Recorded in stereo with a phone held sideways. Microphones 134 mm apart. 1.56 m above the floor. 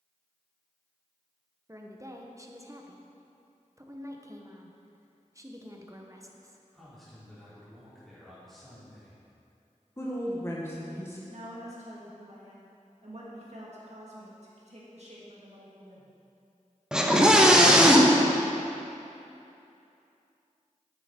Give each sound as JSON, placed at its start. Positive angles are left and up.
{"t": 1.7, "sound": "a woman speaking", "side_deg": -25, "distance_m": 1.0}
{"t": 6.7, "sound": "a man speaking", "side_deg": 0, "distance_m": 4.0}
{"t": 10.0, "sound": "a woman speaking", "side_deg": 20, "distance_m": 1.2}
{"t": 11.3, "sound": "a woman speaking", "side_deg": -55, "distance_m": 2.0}
{"t": 16.9, "sound": "a scream", "side_deg": -5, "distance_m": 0.9}